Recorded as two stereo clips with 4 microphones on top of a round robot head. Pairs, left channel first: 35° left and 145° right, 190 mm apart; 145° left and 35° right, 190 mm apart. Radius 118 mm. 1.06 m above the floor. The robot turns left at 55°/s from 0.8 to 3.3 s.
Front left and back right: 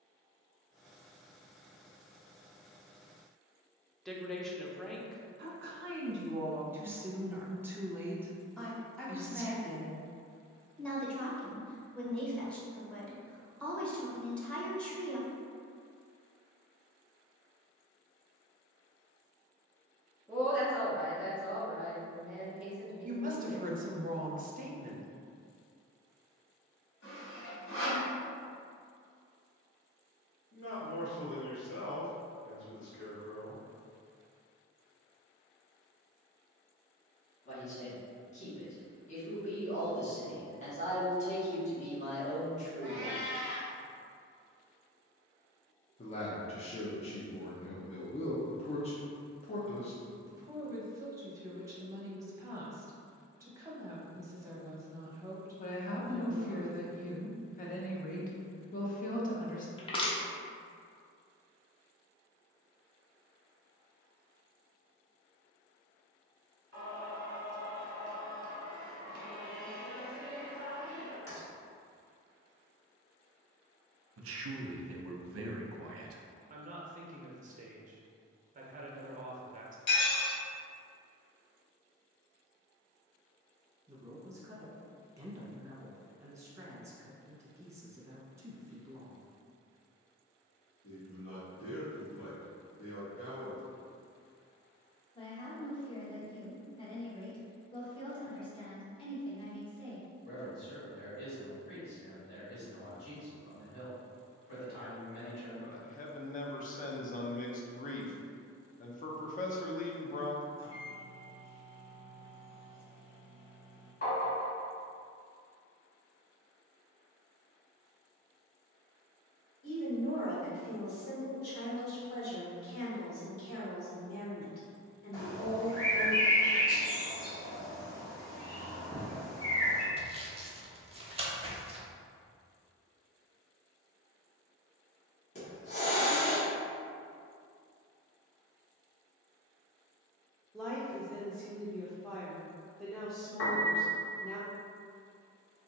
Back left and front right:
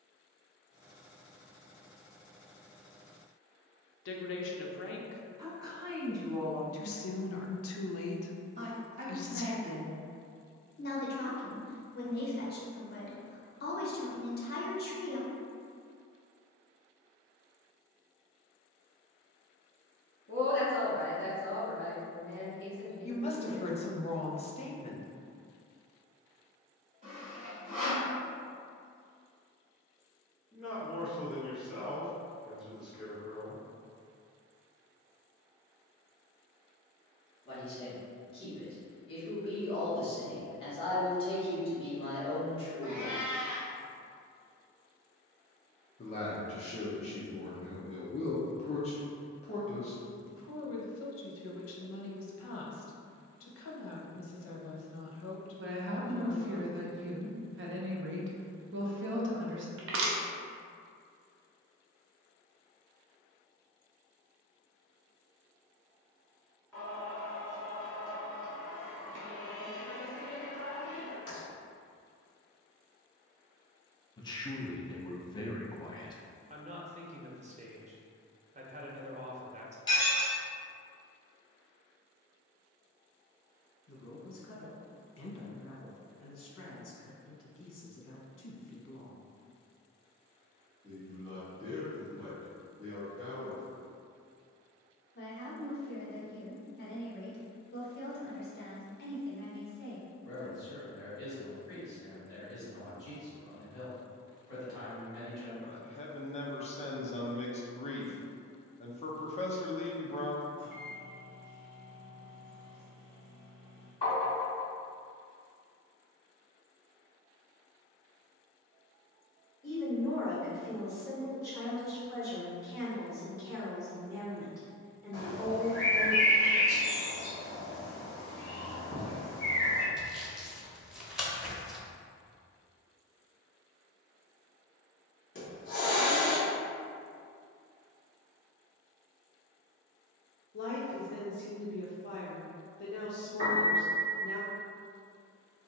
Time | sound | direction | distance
4.0 | a woman speaking | 125° left | 0.5 m
5.4 | a woman speaking | 110° right | 0.9 m
6.7 | a woman speaking | 135° left | 0.5 m
8.6 | a woman speaking | 50° right | 0.7 m
10.8 | a woman speaking | 120° left | 1.0 m
20.3 | a woman speaking | 135° left | 1.4 m
23.0 | a woman speaking | 170° right | 0.6 m
27.0 | sawing | 20° left | 1.1 m
30.5 | a man speaking | 50° left | 1.4 m
37.5 | a man speaking | 85° left | 1.4 m
42.8 | a cat meowing | 70° left | 1.7 m
46.0 | a man speaking | 90° left | 0.6 m
50.3 | a woman speaking | 140° left | 0.8 m
55.6 | a woman speaking | 10° right | 0.6 m
59.8 | crushing | 25° right | 0.6 m
66.7 | singing | 135° right | 1.0 m
71.3 | writing | 90° left | 1.3 m
74.2 | a man speaking | 145° right | 0.6 m
76.5 | a man speaking | 90° right | 0.6 m
79.9 | dishes clattering | 75° left | 0.8 m
83.9 | a man speaking | 140° left | 1.0 m
90.8 | a man speaking | 30° left | 1.2 m
95.2 | a woman speaking | 105° left | 1.0 m
100.2 | a man speaking | 70° left | 2.0 m
105.6 | a man speaking | 85° left | 0.6 m
110.6 | a microwave | 60° left | 1.7 m
114.0 | tapping | 80° left | 1.8 m
119.6 | a woman speaking | 70° left | 1.8 m
125.1 | a bird | 110° left | 1.5 m
130.0 | sawing | 120° right | 0.8 m
135.3 | a hiss | 95° left | 0.9 m
140.5 | a woman speaking | 125° left | 0.6 m
143.4 | a piano | 15° left | 1.0 m